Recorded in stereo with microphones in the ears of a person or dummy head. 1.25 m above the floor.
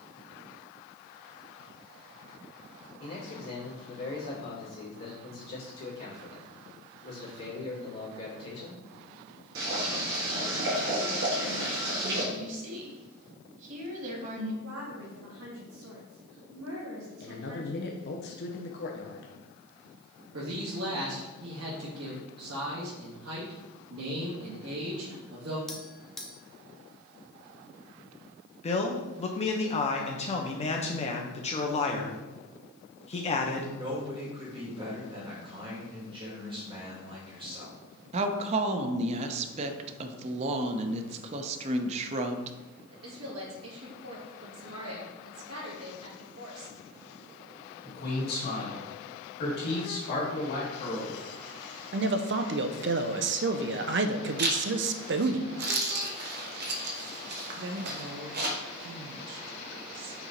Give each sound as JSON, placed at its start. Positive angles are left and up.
{"t": 3.0, "sound": "a man speaking", "side_deg": 55, "distance_m": 2.5}
{"t": 9.6, "sound": "boiling", "side_deg": -65, "distance_m": 1.6}
{"t": 12.3, "sound": "a woman speaking", "side_deg": -45, "distance_m": 1.6}
{"t": 14.6, "sound": "a woman speaking", "side_deg": -70, "distance_m": 1.2}
{"t": 17.2, "sound": "a man speaking", "side_deg": 50, "distance_m": 0.7}
{"t": 20.3, "sound": "a man speaking", "side_deg": -85, "distance_m": 1.7}
{"t": 25.7, "sound": "a bell", "side_deg": 0, "distance_m": 0.5}
{"t": 28.6, "sound": "a man speaking", "side_deg": 35, "distance_m": 1.0}
{"t": 33.8, "sound": "a man speaking", "side_deg": -20, "distance_m": 2.5}
{"t": 38.1, "sound": "a woman speaking", "side_deg": -35, "distance_m": 0.6}
{"t": 42.9, "sound": "a woman speaking", "side_deg": -75, "distance_m": 2.0}
{"t": 47.8, "sound": "a man speaking", "side_deg": 55, "distance_m": 3.0}
{"t": 51.9, "sound": "a man speaking", "side_deg": -55, "distance_m": 0.6}
{"t": 54.4, "sound": "a zipper", "side_deg": -55, "distance_m": 0.9}
{"t": 57.6, "sound": "a woman speaking", "side_deg": -65, "distance_m": 0.7}